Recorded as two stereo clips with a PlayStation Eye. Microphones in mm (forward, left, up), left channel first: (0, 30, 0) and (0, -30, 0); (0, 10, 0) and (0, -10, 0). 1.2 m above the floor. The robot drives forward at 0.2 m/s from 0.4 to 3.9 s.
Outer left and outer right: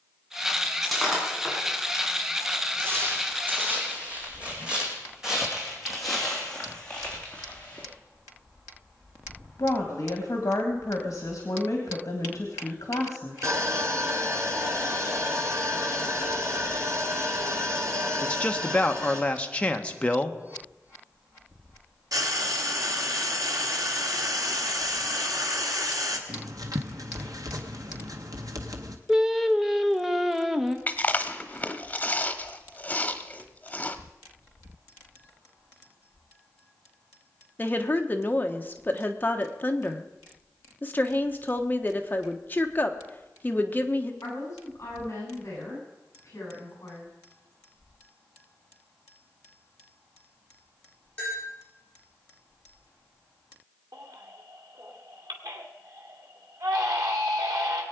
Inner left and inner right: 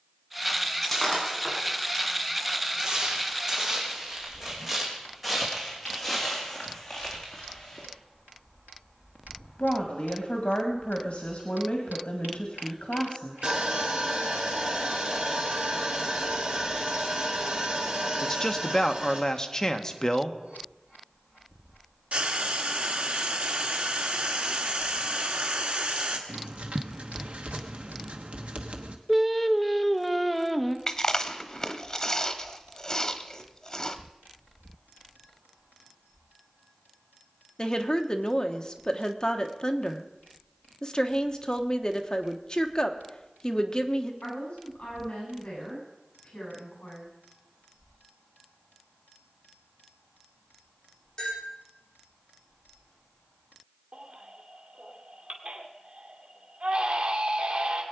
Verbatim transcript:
Broccoli, and for garden purposes, one may put them into three classes. It's just about our last chance, Bill. They had heard the noise, but had thought it thunder. Mister Haynes told me that if I would chirk up, he would give me... Are those our men there? Pierre inquired.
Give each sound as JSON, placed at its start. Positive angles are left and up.
{"t": 0.8, "sound": "breaking glass", "side_deg": -5, "distance_m": 4.5}
{"t": 2.8, "sound": "footsteps", "side_deg": -45, "distance_m": 3.5}
{"t": 9.6, "sound": "a woman speaking", "side_deg": 60, "distance_m": 2.0}
{"t": 13.4, "sound": "sawing", "side_deg": -55, "distance_m": 3.0}
{"t": 18.2, "sound": "a man speaking", "side_deg": 15, "distance_m": 1.1}
{"t": 22.1, "sound": "frying", "side_deg": -75, "distance_m": 1.5}
{"t": 26.3, "sound": "writing", "side_deg": -75, "distance_m": 1.2}
{"t": 29.1, "sound": "singing", "side_deg": -10, "distance_m": 0.9}
{"t": 30.9, "sound": "chewing", "side_deg": 25, "distance_m": 0.9}
{"t": 37.6, "sound": "a woman speaking", "side_deg": 30, "distance_m": 1.1}
{"t": 44.2, "sound": "a woman speaking", "side_deg": 50, "distance_m": 9.0}
{"t": 51.2, "sound": "a bell", "side_deg": 25, "distance_m": 9.5}
{"t": 53.9, "sound": "a baby crying", "side_deg": -70, "distance_m": 1.9}